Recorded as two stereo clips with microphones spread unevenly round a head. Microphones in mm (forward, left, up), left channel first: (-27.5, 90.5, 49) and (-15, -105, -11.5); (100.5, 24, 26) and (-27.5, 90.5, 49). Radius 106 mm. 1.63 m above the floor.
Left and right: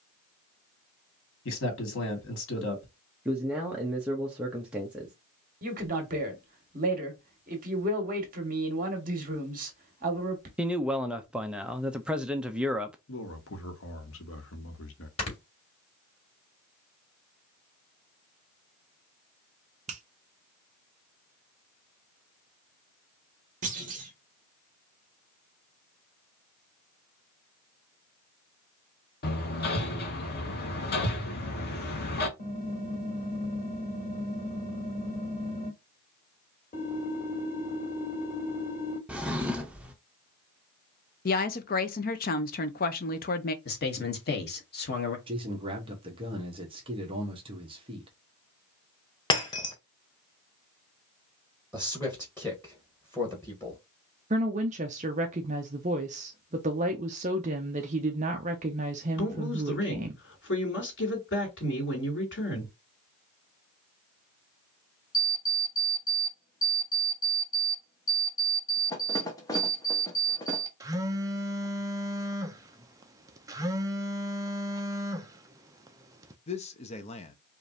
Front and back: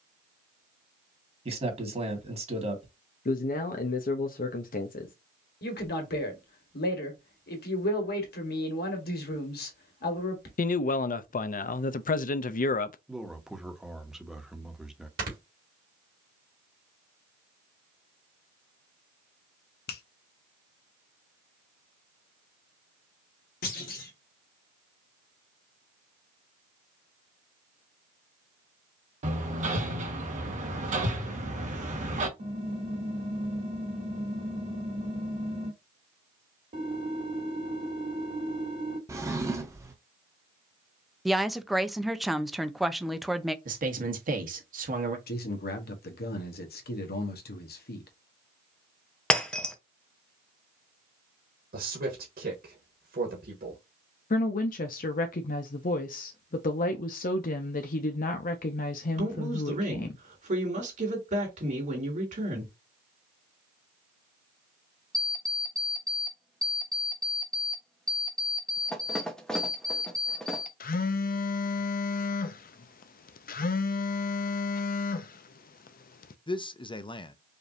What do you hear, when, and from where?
1.4 s a man speaking: 110° left, 2.5 m
3.2 s a man speaking: straight ahead, 0.8 m
5.6 s a man speaking: 35° right, 1.7 m
10.6 s a man speaking: 5° left, 0.5 m
13.1 s a man speaking: 65° left, 1.3 m
15.2 s snoring: 150° left, 2.5 m
19.9 s a finger snap: 25° right, 0.9 m
23.6 s a clunk: 25° right, 1.8 m
29.2 s hammering: 125° left, 1.5 m
32.4 s typing on a keyboard: 130° left, 3 m
39.1 s a drawer: 160° left, 0.7 m
41.2 s a woman speaking: 70° left, 0.7 m
43.6 s a man speaking: 130° left, 1.3 m
45.3 s a man speaking: 15° right, 1.1 m
49.3 s breaking glass: 65° left, 0.9 m
51.7 s a man speaking: 165° left, 1.2 m
54.3 s a woman speaking: 20° right, 0.5 m
59.2 s a woman speaking: 120° left, 3 m
65.1 s an alarm clock: 70° left, 1.0 m
70.8 s a phone buzzing: 5° right, 0.5 m
76.5 s a man speaking: 30° left, 0.7 m